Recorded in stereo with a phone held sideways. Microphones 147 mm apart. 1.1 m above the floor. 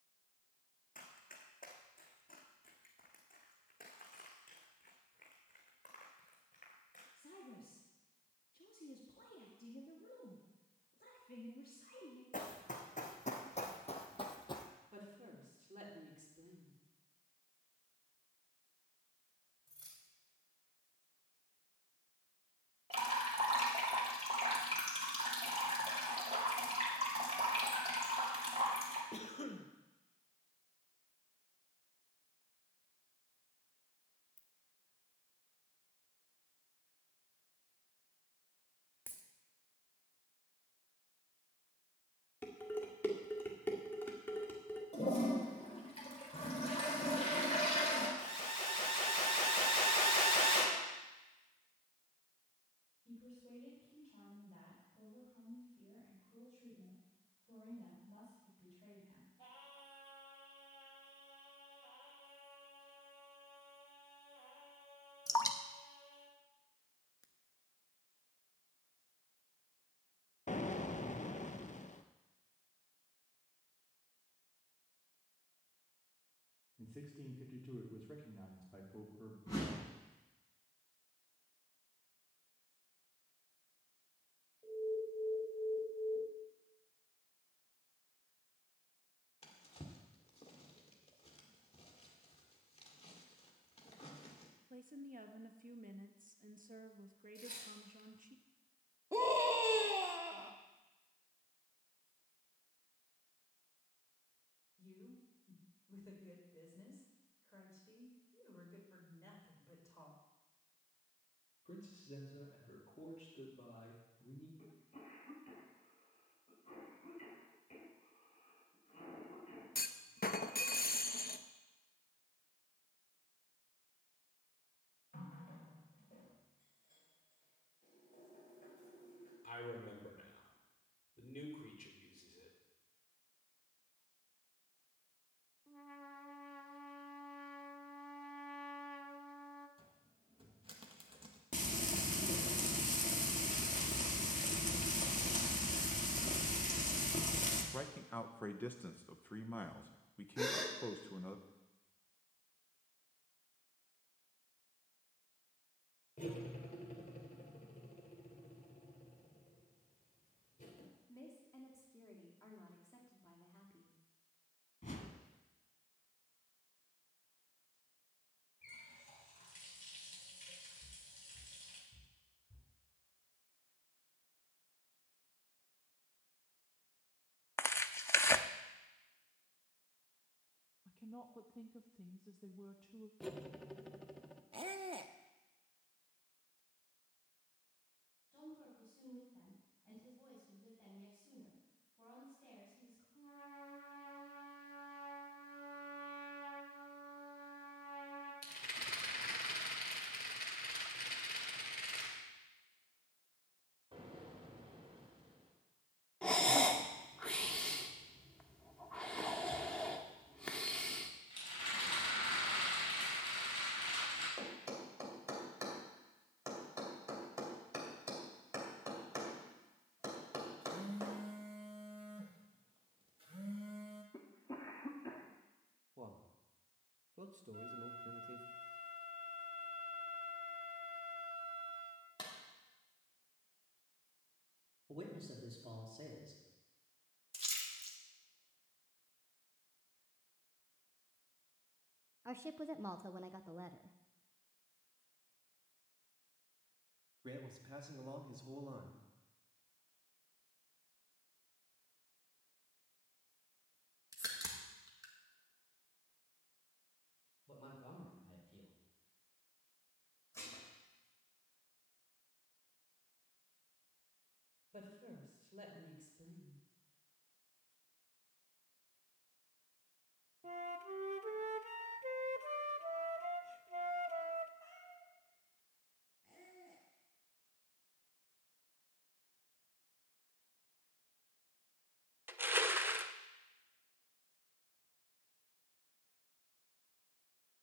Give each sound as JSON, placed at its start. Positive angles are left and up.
{"t": 0.9, "sound": "running footsteps", "side_deg": 65, "distance_m": 3.0}
{"t": 7.2, "sound": "a woman speaking", "side_deg": 85, "distance_m": 1.9}
{"t": 12.3, "sound": "running footsteps", "side_deg": 60, "distance_m": 3.0}
{"t": 14.9, "sound": "a woman speaking", "side_deg": -55, "distance_m": 3.0}
{"t": 19.7, "sound": "keys jangling", "side_deg": -25, "distance_m": 3.5}
{"t": 22.9, "sound": "dripping", "side_deg": -40, "distance_m": 3.0}
{"t": 29.1, "sound": "a cough", "side_deg": 45, "distance_m": 1.1}
{"t": 34.4, "sound": "a ringtone", "side_deg": 55, "distance_m": 1.3}
{"t": 39.1, "sound": "a dropped coin", "side_deg": 10, "distance_m": 1.4}
{"t": 42.4, "sound": "dishes clattering", "side_deg": 15, "distance_m": 2.0}
{"t": 44.9, "sound": "a toilet flushing", "side_deg": 45, "distance_m": 3.5}
{"t": 48.2, "sound": "an alarm", "side_deg": 35, "distance_m": 5.5}
{"t": 53.0, "sound": "a woman speaking", "side_deg": 50, "distance_m": 5.0}
{"t": 59.4, "sound": "singing", "side_deg": 30, "distance_m": 6.5}
{"t": 65.3, "sound": "dripping", "side_deg": 25, "distance_m": 0.9}
{"t": 70.5, "sound": "an explosion", "side_deg": 55, "distance_m": 0.7}
{"t": 76.8, "sound": "a man speaking", "side_deg": 5, "distance_m": 2.5}
{"t": 79.5, "sound": "a whoosh", "side_deg": 20, "distance_m": 8.5}
{"t": 84.6, "sound": "an alarm", "side_deg": -15, "distance_m": 3.5}
{"t": 89.4, "sound": "a drawer", "side_deg": 40, "distance_m": 1.8}
{"t": 94.7, "sound": "a woman speaking", "side_deg": -65, "distance_m": 1.2}
{"t": 97.3, "sound": "tearing paper", "side_deg": 75, "distance_m": 3.5}
{"t": 99.1, "sound": "a scream", "side_deg": -20, "distance_m": 2.0}
{"t": 104.8, "sound": "a woman speaking", "side_deg": 20, "distance_m": 4.5}
{"t": 111.7, "sound": "a man speaking", "side_deg": 45, "distance_m": 3.0}
{"t": 114.6, "sound": "a cough", "side_deg": 50, "distance_m": 6.0}
{"t": 119.8, "sound": "a clunk", "side_deg": 80, "distance_m": 0.6}
{"t": 125.1, "sound": "a running tap", "side_deg": 65, "distance_m": 3.5}
{"t": 129.4, "sound": "a man speaking", "side_deg": 60, "distance_m": 4.0}
{"t": 135.7, "sound": "a trumpet", "side_deg": 5, "distance_m": 1.3}
{"t": 139.8, "sound": "a cupboard door", "side_deg": -35, "distance_m": 1.6}
{"t": 141.5, "sound": "frying", "side_deg": 55, "distance_m": 1.7}
{"t": 147.7, "sound": "a man speaking", "side_deg": 10, "distance_m": 1.0}
{"t": 150.4, "sound": "a gasp", "side_deg": 0, "distance_m": 1.6}
{"t": 156.2, "sound": "cutlery clinking", "side_deg": 60, "distance_m": 2.5}
{"t": 161.1, "sound": "a woman speaking", "side_deg": 20, "distance_m": 2.0}
{"t": 164.8, "sound": "a whoosh", "side_deg": 55, "distance_m": 1.5}
{"t": 168.6, "sound": "a running tap", "side_deg": 55, "distance_m": 2.5}
{"t": 170.8, "sound": "footsteps", "side_deg": -30, "distance_m": 3.5}
{"t": 177.6, "sound": "tearing paper", "side_deg": 15, "distance_m": 0.5}
{"t": 180.8, "sound": "a woman speaking", "side_deg": 5, "distance_m": 1.0}
{"t": 183.2, "sound": "cutlery clinking", "side_deg": 0, "distance_m": 1.0}
{"t": 184.5, "sound": "a squeak", "side_deg": -35, "distance_m": 0.7}
{"t": 188.3, "sound": "a woman speaking", "side_deg": 10, "distance_m": 6.0}
{"t": 193.2, "sound": "a trumpet", "side_deg": 40, "distance_m": 4.0}
{"t": 198.4, "sound": "a rattle", "side_deg": 80, "distance_m": 2.5}
{"t": 203.9, "sound": "an explosion", "side_deg": -35, "distance_m": 3.0}
{"t": 206.2, "sound": "breathing", "side_deg": 5, "distance_m": 1.2}
{"t": 211.3, "sound": "a rattle", "side_deg": 35, "distance_m": 6.0}
{"t": 214.4, "sound": "a thud", "side_deg": -20, "distance_m": 2.5}
{"t": 220.6, "sound": "a phone buzzing", "side_deg": -35, "distance_m": 1.6}
{"t": 224.1, "sound": "a cough", "side_deg": 25, "distance_m": 1.9}
{"t": 226.0, "sound": "a man speaking", "side_deg": -55, "distance_m": 1.4}
{"t": 227.5, "sound": "a flute", "side_deg": -60, "distance_m": 1.9}
{"t": 232.2, "sound": "a clap", "side_deg": 30, "distance_m": 2.5}
{"t": 234.9, "sound": "a man speaking", "side_deg": -40, "distance_m": 3.0}
{"t": 237.3, "sound": "a splash", "side_deg": -40, "distance_m": 1.7}
{"t": 242.2, "sound": "a woman speaking", "side_deg": -20, "distance_m": 0.6}
{"t": 247.2, "sound": "a man speaking", "side_deg": -30, "distance_m": 1.8}
{"t": 254.1, "sound": "a crack", "side_deg": -25, "distance_m": 1.8}
{"t": 257.5, "sound": "a man speaking", "side_deg": 40, "distance_m": 4.0}
{"t": 260.3, "sound": "dishes clattering", "side_deg": 20, "distance_m": 3.0}
{"t": 264.7, "sound": "a woman speaking", "side_deg": -60, "distance_m": 3.5}
{"t": 270.4, "sound": "a flute", "side_deg": -50, "distance_m": 0.6}
{"t": 274.6, "sound": "a cat meowing", "side_deg": 20, "distance_m": 2.5}
{"t": 276.2, "sound": "a squeak", "side_deg": 0, "distance_m": 7.5}
{"t": 282.3, "sound": "crushing", "side_deg": -15, "distance_m": 0.6}